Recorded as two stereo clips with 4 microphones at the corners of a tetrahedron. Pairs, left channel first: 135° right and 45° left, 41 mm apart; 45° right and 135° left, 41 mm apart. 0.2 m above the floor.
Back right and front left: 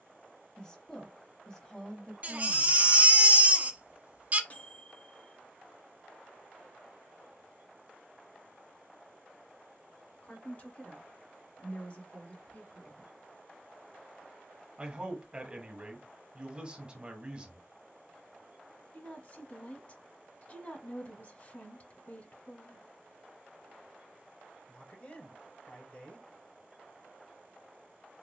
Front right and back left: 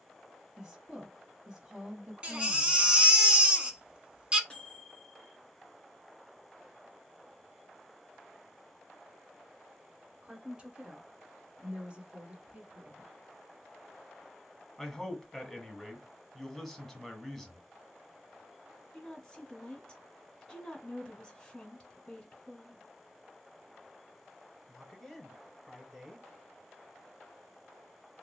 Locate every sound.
0.6 s a woman speaking: 175° right, 1.0 m
2.2 s a baby crying: 75° left, 0.8 m
4.5 s a microwave: 105° right, 1.8 m
10.2 s a woman speaking: 170° right, 1.5 m
14.8 s a man speaking: 25° left, 1.2 m
18.9 s a woman speaking: 110° right, 1.6 m
24.7 s a man speaking: 125° right, 1.2 m